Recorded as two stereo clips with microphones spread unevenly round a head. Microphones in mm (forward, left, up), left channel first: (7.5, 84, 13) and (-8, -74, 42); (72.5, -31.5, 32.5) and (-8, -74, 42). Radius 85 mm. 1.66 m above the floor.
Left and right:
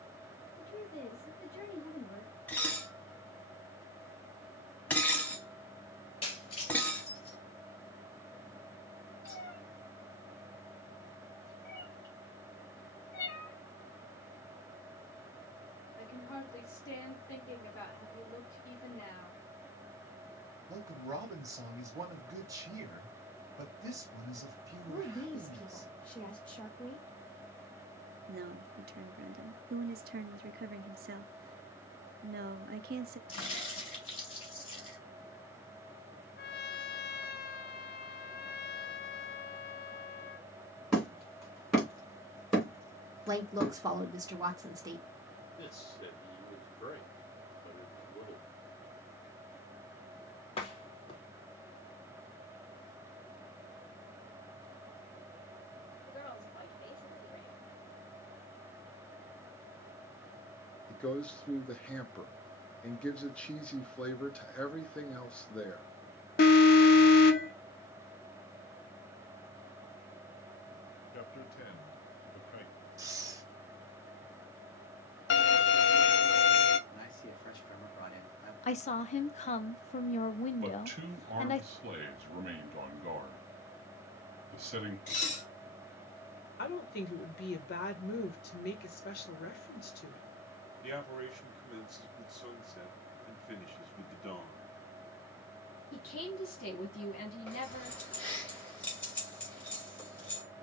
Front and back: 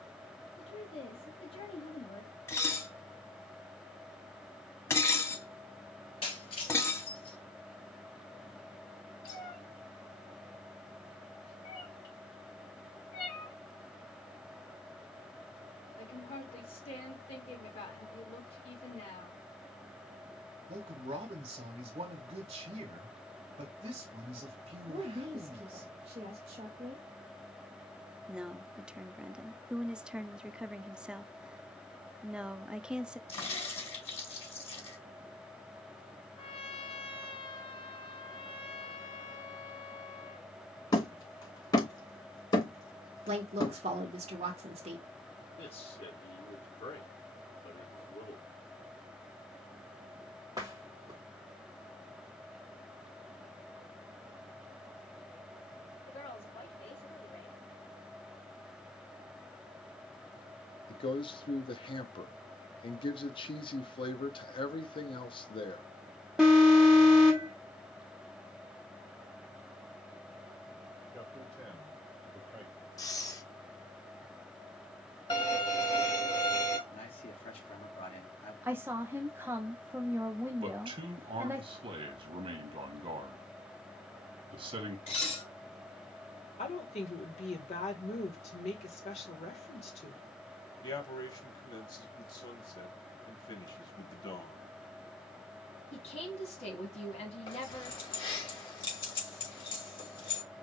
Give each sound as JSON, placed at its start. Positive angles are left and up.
{"t": 0.6, "sound": "a woman speaking", "azimuth_deg": 10, "distance_m": 1.2}
{"t": 2.5, "sound": "dishes clattering", "azimuth_deg": -10, "distance_m": 0.6}
{"t": 6.2, "sound": "breaking glass", "azimuth_deg": 25, "distance_m": 2.5}
{"t": 9.2, "sound": "a cat meowing", "azimuth_deg": 5, "distance_m": 3.5}
{"t": 16.0, "sound": "a woman speaking", "azimuth_deg": 10, "distance_m": 2.5}
{"t": 20.7, "sound": "a man speaking", "azimuth_deg": -165, "distance_m": 1.7}
{"t": 24.9, "sound": "a woman speaking", "azimuth_deg": 170, "distance_m": 1.0}
{"t": 28.3, "sound": "a woman speaking", "azimuth_deg": -75, "distance_m": 0.5}
{"t": 33.3, "sound": "a crack", "azimuth_deg": 25, "distance_m": 3.5}
{"t": 36.4, "sound": "a trumpet", "azimuth_deg": 65, "distance_m": 0.6}
{"t": 40.9, "sound": "hammering", "azimuth_deg": -10, "distance_m": 2.5}
{"t": 43.3, "sound": "a woman speaking", "azimuth_deg": -165, "distance_m": 1.2}
{"t": 45.6, "sound": "a man speaking", "azimuth_deg": 15, "distance_m": 2.5}
{"t": 50.6, "sound": "a door slam", "azimuth_deg": 145, "distance_m": 1.4}
{"t": 56.1, "sound": "a woman speaking", "azimuth_deg": 15, "distance_m": 2.5}
{"t": 60.9, "sound": "a man speaking", "azimuth_deg": 5, "distance_m": 0.9}
{"t": 66.4, "sound": "an alarm", "azimuth_deg": 120, "distance_m": 0.8}
{"t": 71.1, "sound": "a man speaking", "azimuth_deg": 115, "distance_m": 1.1}
{"t": 73.0, "sound": "breathing", "azimuth_deg": -25, "distance_m": 0.9}
{"t": 75.3, "sound": "a violin", "azimuth_deg": 90, "distance_m": 0.6}
{"t": 76.9, "sound": "a man speaking", "azimuth_deg": 20, "distance_m": 2.0}
{"t": 78.6, "sound": "a woman speaking", "azimuth_deg": 130, "distance_m": 0.7}
{"t": 80.6, "sound": "a man speaking", "azimuth_deg": -140, "distance_m": 1.5}
{"t": 85.1, "sound": "dishes clattering", "azimuth_deg": 35, "distance_m": 1.8}
{"t": 86.6, "sound": "a woman speaking", "azimuth_deg": 55, "distance_m": 1.3}
{"t": 90.8, "sound": "a man speaking", "azimuth_deg": -5, "distance_m": 2.0}
{"t": 95.9, "sound": "a woman speaking", "azimuth_deg": 35, "distance_m": 2.0}
{"t": 97.5, "sound": "keys jangling", "azimuth_deg": 0, "distance_m": 2.0}